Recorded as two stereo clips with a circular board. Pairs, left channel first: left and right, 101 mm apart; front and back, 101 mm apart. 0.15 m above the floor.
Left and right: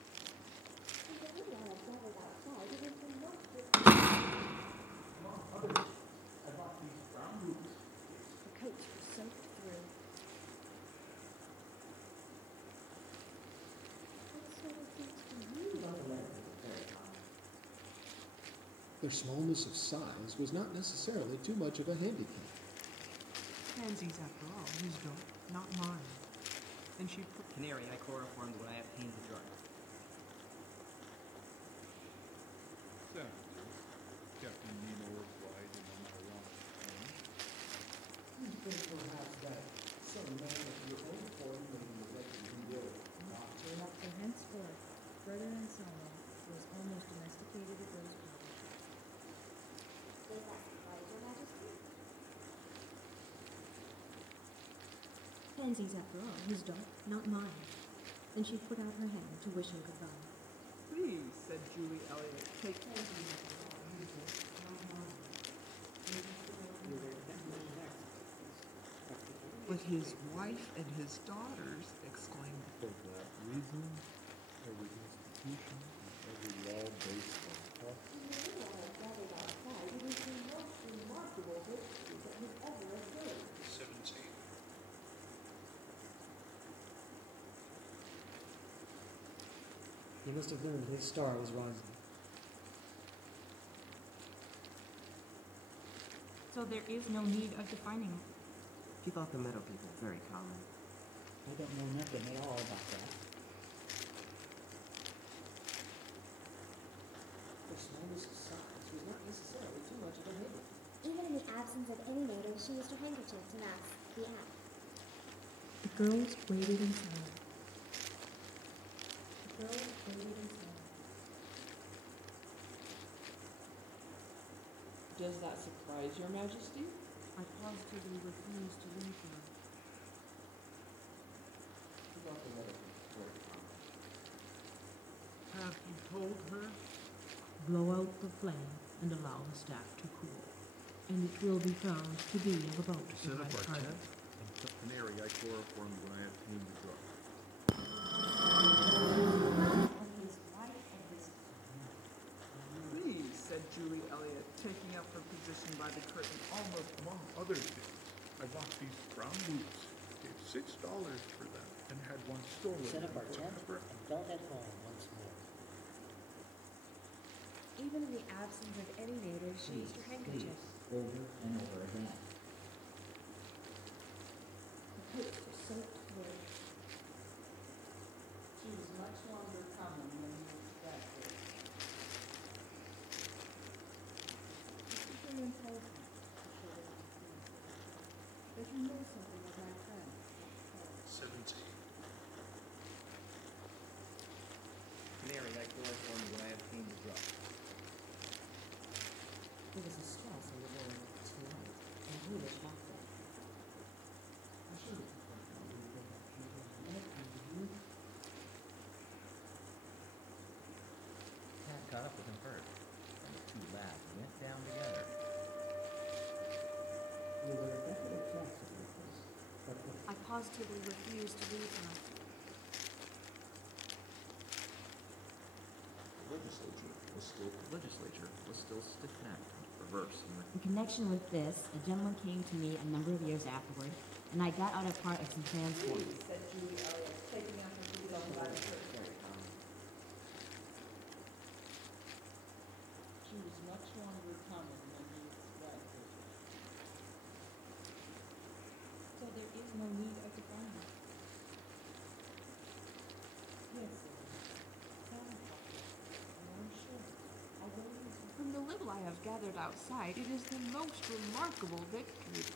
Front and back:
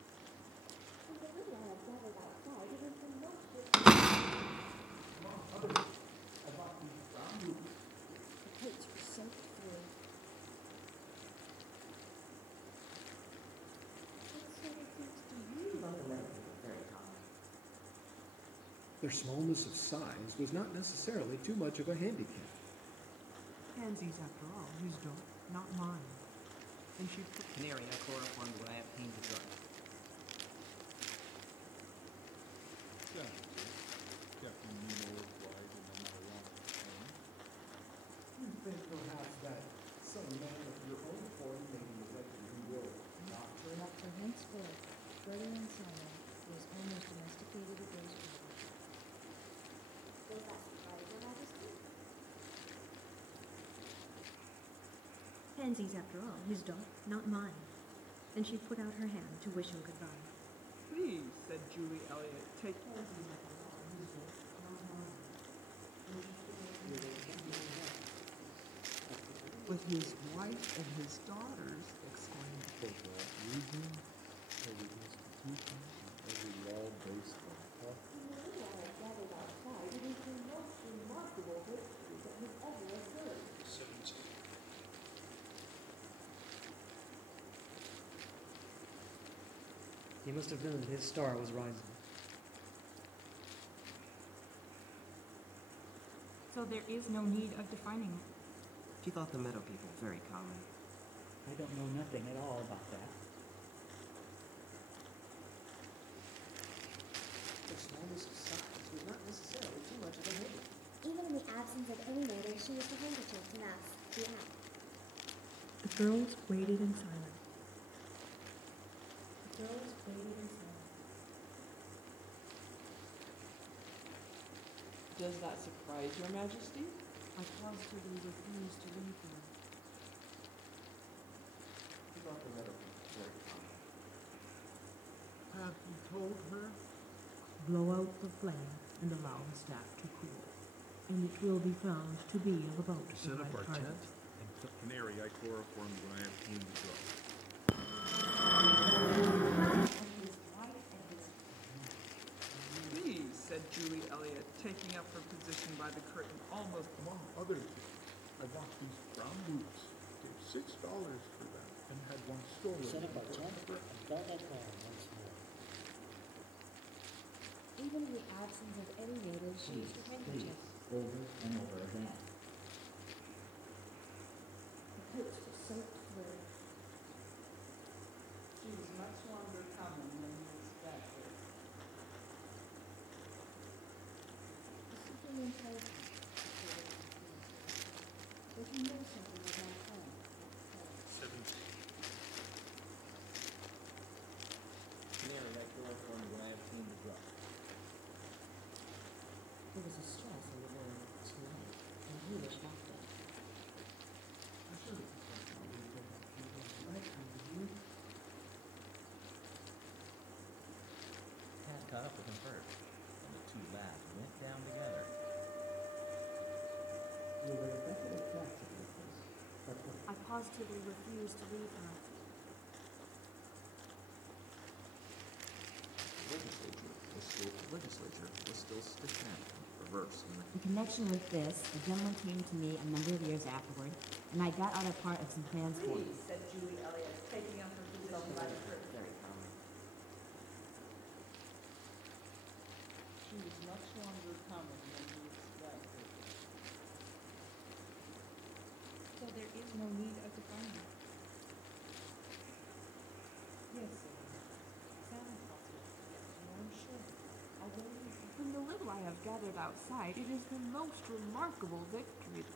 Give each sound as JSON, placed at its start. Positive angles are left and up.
{"t": 1.1, "sound": "a woman speaking", "azimuth_deg": -115, "distance_m": 2.5}
{"t": 3.7, "sound": "a door slam", "azimuth_deg": -110, "distance_m": 0.9}
{"t": 5.2, "sound": "a man speaking", "azimuth_deg": -125, "distance_m": 7.0}
{"t": 8.4, "sound": "a woman speaking", "azimuth_deg": -15, "distance_m": 2.5}
{"t": 14.3, "sound": "a woman speaking", "azimuth_deg": -45, "distance_m": 4.0}
{"t": 15.7, "sound": "a man speaking", "azimuth_deg": -95, "distance_m": 7.0}
{"t": 19.0, "sound": "a man speaking", "azimuth_deg": -65, "distance_m": 2.0}
{"t": 23.8, "sound": "a woman speaking", "azimuth_deg": -165, "distance_m": 1.2}
{"t": 27.5, "sound": "a man speaking", "azimuth_deg": -135, "distance_m": 1.8}
{"t": 33.0, "sound": "a man speaking", "azimuth_deg": -25, "distance_m": 2.5}
{"t": 38.4, "sound": "a man speaking", "azimuth_deg": -70, "distance_m": 7.5}
{"t": 44.0, "sound": "a woman speaking", "azimuth_deg": 30, "distance_m": 2.5}
{"t": 50.2, "sound": "a woman speaking", "azimuth_deg": -125, "distance_m": 6.5}
{"t": 55.6, "sound": "a woman speaking", "azimuth_deg": -105, "distance_m": 1.8}
{"t": 60.9, "sound": "a woman speaking", "azimuth_deg": -120, "distance_m": 1.1}
{"t": 62.9, "sound": "a woman speaking", "azimuth_deg": -120, "distance_m": 7.0}
{"t": 66.8, "sound": "a man speaking", "azimuth_deg": -175, "distance_m": 3.0}
{"t": 69.7, "sound": "a woman speaking", "azimuth_deg": 175, "distance_m": 1.3}
{"t": 72.8, "sound": "a man speaking", "azimuth_deg": -150, "distance_m": 2.0}
{"t": 78.1, "sound": "a woman speaking", "azimuth_deg": -115, "distance_m": 5.0}
{"t": 83.6, "sound": "a man speaking", "azimuth_deg": -10, "distance_m": 3.0}
{"t": 90.2, "sound": "a man speaking", "azimuth_deg": -100, "distance_m": 2.5}
{"t": 96.5, "sound": "a woman speaking", "azimuth_deg": 35, "distance_m": 1.5}
{"t": 99.0, "sound": "a man speaking", "azimuth_deg": 90, "distance_m": 1.3}
{"t": 101.5, "sound": "a man speaking", "azimuth_deg": -65, "distance_m": 2.5}
{"t": 107.7, "sound": "a man speaking", "azimuth_deg": -95, "distance_m": 5.5}
{"t": 111.0, "sound": "a woman speaking", "azimuth_deg": -135, "distance_m": 2.5}
{"t": 115.8, "sound": "a woman speaking", "azimuth_deg": 65, "distance_m": 1.5}
{"t": 119.4, "sound": "a woman speaking", "azimuth_deg": -135, "distance_m": 6.5}
{"t": 125.1, "sound": "a woman speaking", "azimuth_deg": -80, "distance_m": 3.5}
{"t": 127.4, "sound": "a woman speaking", "azimuth_deg": 25, "distance_m": 1.9}
{"t": 132.1, "sound": "a man speaking", "azimuth_deg": -65, "distance_m": 7.5}
{"t": 135.5, "sound": "a man speaking", "azimuth_deg": 15, "distance_m": 1.3}
{"t": 137.6, "sound": "a woman speaking", "azimuth_deg": 160, "distance_m": 1.5}
{"t": 143.1, "sound": "a man speaking", "azimuth_deg": -130, "distance_m": 1.0}
{"t": 144.8, "sound": "a man speaking", "azimuth_deg": -60, "distance_m": 1.4}
{"t": 147.7, "sound": "a phone ringing", "azimuth_deg": -70, "distance_m": 1.1}
{"t": 150.0, "sound": "a woman speaking", "azimuth_deg": -30, "distance_m": 8.5}
{"t": 151.5, "sound": "a man speaking", "azimuth_deg": -150, "distance_m": 8.5}
{"t": 152.9, "sound": "a woman speaking", "azimuth_deg": 100, "distance_m": 1.6}
{"t": 157.0, "sound": "a man speaking", "azimuth_deg": 0, "distance_m": 1.8}
{"t": 162.8, "sound": "a man speaking", "azimuth_deg": -175, "distance_m": 3.0}
{"t": 167.8, "sound": "a woman speaking", "azimuth_deg": 10, "distance_m": 2.5}
{"t": 169.7, "sound": "a man speaking", "azimuth_deg": -110, "distance_m": 5.5}
{"t": 175.0, "sound": "a woman speaking", "azimuth_deg": -110, "distance_m": 5.0}
{"t": 178.6, "sound": "a woman speaking", "azimuth_deg": -120, "distance_m": 8.0}
{"t": 184.9, "sound": "a woman speaking", "azimuth_deg": -25, "distance_m": 3.5}
{"t": 191.1, "sound": "a man speaking", "azimuth_deg": -50, "distance_m": 1.5}
{"t": 195.2, "sound": "a man speaking", "azimuth_deg": -155, "distance_m": 3.0}
{"t": 199.8, "sound": "a woman speaking", "azimuth_deg": -145, "distance_m": 4.5}
{"t": 204.7, "sound": "a man speaking", "azimuth_deg": -70, "distance_m": 7.5}
{"t": 211.7, "sound": "a man speaking", "azimuth_deg": 140, "distance_m": 1.9}
{"t": 214.7, "sound": "a flute", "azimuth_deg": -150, "distance_m": 9.5}
{"t": 217.4, "sound": "a man speaking", "azimuth_deg": -60, "distance_m": 5.5}
{"t": 220.1, "sound": "a woman speaking", "azimuth_deg": 5, "distance_m": 1.7}
{"t": 226.2, "sound": "a man speaking", "azimuth_deg": -45, "distance_m": 4.0}
{"t": 227.6, "sound": "a man speaking", "azimuth_deg": -155, "distance_m": 1.7}
{"t": 230.5, "sound": "a woman speaking", "azimuth_deg": 145, "distance_m": 1.3}
{"t": 235.8, "sound": "a woman speaking", "azimuth_deg": -90, "distance_m": 9.0}
{"t": 238.0, "sound": "a man speaking", "azimuth_deg": -55, "distance_m": 7.0}
{"t": 243.2, "sound": "a woman speaking", "azimuth_deg": -95, "distance_m": 4.0}
{"t": 249.2, "sound": "a woman speaking", "azimuth_deg": -80, "distance_m": 3.0}
{"t": 253.7, "sound": "a woman speaking", "azimuth_deg": -90, "distance_m": 4.5}
{"t": 258.4, "sound": "a woman speaking", "azimuth_deg": -175, "distance_m": 1.1}